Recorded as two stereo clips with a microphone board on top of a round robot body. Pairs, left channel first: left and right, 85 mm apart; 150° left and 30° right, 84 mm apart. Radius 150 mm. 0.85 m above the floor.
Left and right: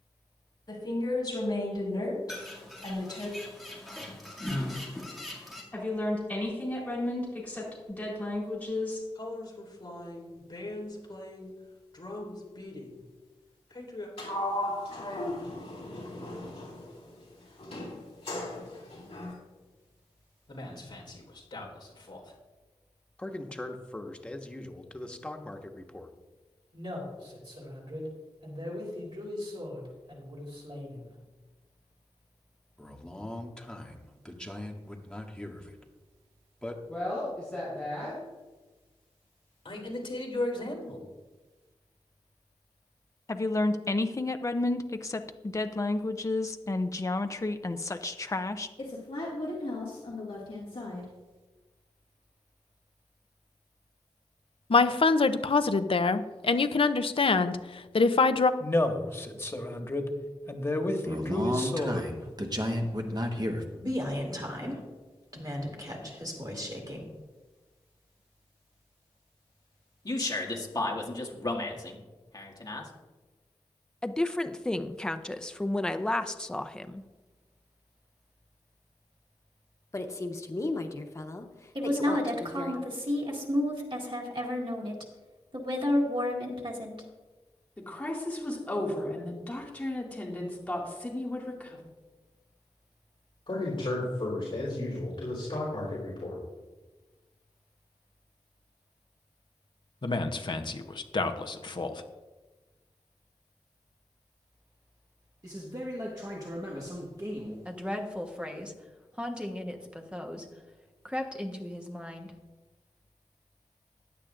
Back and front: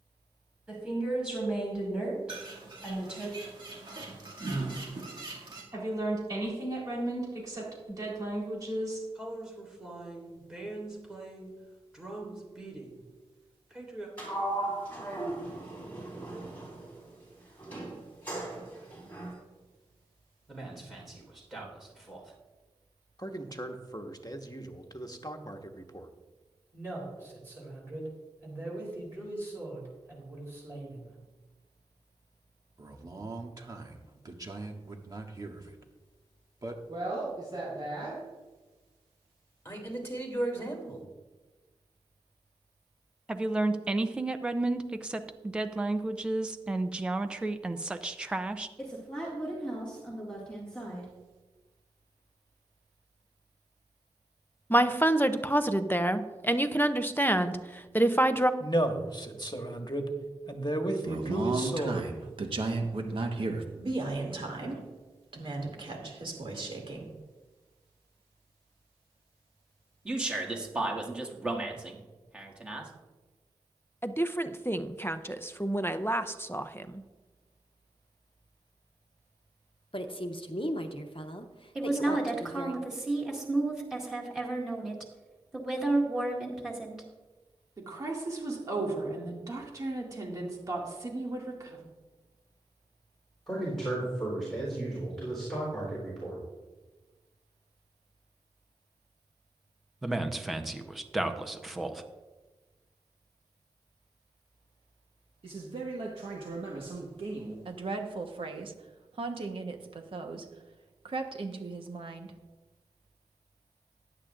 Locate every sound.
0.7 s a woman speaking: 50° left, 5 m
2.3 s a bird: straight ahead, 2.5 m
5.7 s a woman speaking: 20° left, 4 m
9.2 s a woman speaking: 55° left, 3.5 m
14.2 s a sliding door: 80° left, 3.5 m
20.5 s a man speaking: 55° left, 4 m
23.2 s a man speaking: 165° left, 1.2 m
26.7 s a man speaking: 95° right, 4 m
32.8 s a man speaking: 10° left, 1.6 m
36.9 s a woman speaking: 10° left, 4 m
39.6 s a man speaking: 85° left, 3 m
43.3 s a woman speaking: 45° left, 0.7 m
48.8 s a woman speaking: 65° left, 2 m
54.7 s a woman speaking: 80° left, 0.7 m
58.6 s a man speaking: 145° left, 1.4 m
61.0 s a man speaking: 45° right, 1.3 m
63.8 s a woman speaking: 45° right, 2.5 m
70.0 s a man speaking: 50° left, 1.9 m
74.0 s a woman speaking: 160° left, 0.7 m
79.9 s a woman speaking: 145° left, 0.9 m
81.8 s a woman speaking: 115° right, 1.9 m
87.8 s a woman speaking: 20° left, 2 m
93.5 s a man speaking: 65° left, 3.5 m
100.0 s a man speaking: 60° left, 0.9 m
105.4 s a man speaking: 40° right, 1.4 m
107.7 s a woman speaking: 10° right, 1.2 m